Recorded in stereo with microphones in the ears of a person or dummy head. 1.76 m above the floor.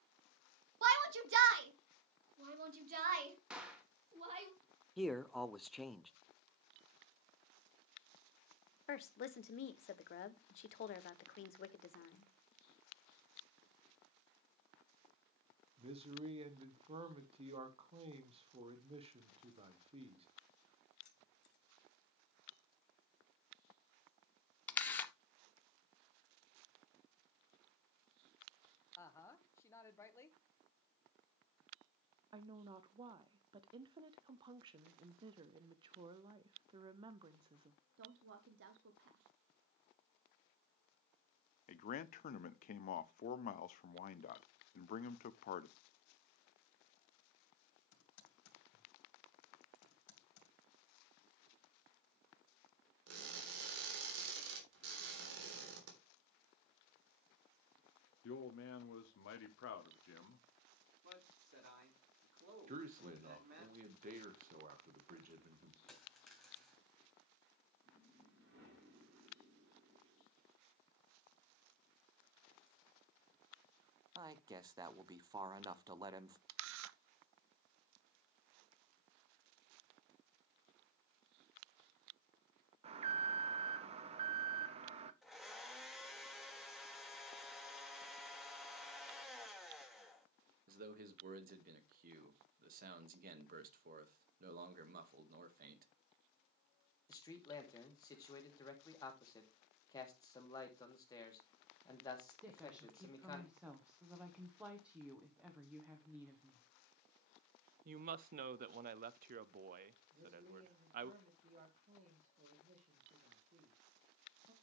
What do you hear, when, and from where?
0.8 s a shout: 70° right (ahead or behind), 1.6 m; by 4.5 s 30° right (ahead or behind), 2.5 m
3.5 s a gunshot: 10° right (ahead or behind), 1.9 m
5.0 s a man speaking: centre (ahead or behind), 0.6 m
8.9 s a woman speaking: 50° left (ahead or behind), 0.8 m
15.8 s a man speaking: 35° right (ahead or behind), 1.4 m
21.0 s keys jangling: 45° left (ahead or behind), 1.3 m
24.7 s a camera shutter: 15° left (ahead or behind), 0.7 m
29.0 s a woman speaking: 20° left (ahead or behind), 1.6 m
32.3 s a woman speaking: 30° right (ahead or behind), 0.6 m
38.0 s a woman speaking: 65° right (ahead or behind), 1.2 m
41.7 s a man speaking: 45° left (ahead or behind), 0.7 m
47.9 s typing on a keyboard: 75° left (ahead or behind), 2.5 m
53.1 s crushing: 70° right (ahead or behind), 3.5 m
58.2 s a man speaking: 70° left (ahead or behind), 1.1 m
61.0 s a man speaking: 60° right (ahead or behind), 4 m
62.7 s a man speaking: 45° right (ahead or behind), 1.5 m
65.9 s a dropped coin: 5° left (ahead or behind), 2.5 m
67.8 s a whoosh: 65° right (ahead or behind), 5.5 m
74.2 s a man speaking: 20° right (ahead or behind), 0.8 m
76.5 s a camera shutter: 80° right, 0.5 m
82.8 s an alarm: 35° right (ahead or behind), 0.8 m
85.2 s a blender: centre (ahead or behind), 1.4 m
90.7 s a man speaking: 50° right (ahead or behind), 1.9 m
97.1 s a man speaking: 25° left (ahead or behind), 2.5 m
102.4 s a woman speaking: 10° right (ahead or behind), 1.3 m
107.8 s a woman speaking: 50° right (ahead or behind), 0.6 m
110.1 s a man speaking: 45° right (ahead or behind), 2.5 m